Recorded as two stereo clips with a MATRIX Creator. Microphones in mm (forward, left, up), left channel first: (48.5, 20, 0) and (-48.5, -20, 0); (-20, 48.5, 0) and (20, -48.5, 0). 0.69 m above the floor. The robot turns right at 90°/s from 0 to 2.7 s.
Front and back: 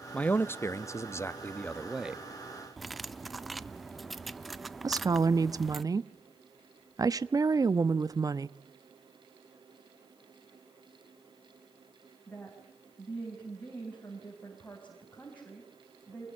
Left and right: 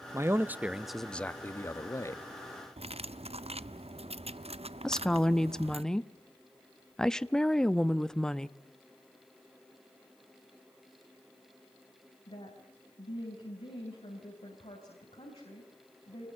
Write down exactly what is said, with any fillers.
My own experience is exactly the other way. A scholar needs money. I should marry a woman with money. That being convened from different parts of the country, they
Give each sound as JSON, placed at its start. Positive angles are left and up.
{"t": 0.1, "sound": "a man speaking", "azimuth_deg": -50, "distance_m": 0.5}
{"t": 2.8, "sound": "cutlery clinking", "azimuth_deg": -70, "distance_m": 0.6}
{"t": 4.8, "sound": "a woman speaking", "azimuth_deg": -165, "distance_m": 0.6}
{"t": 12.3, "sound": "a woman speaking", "azimuth_deg": 100, "distance_m": 5.0}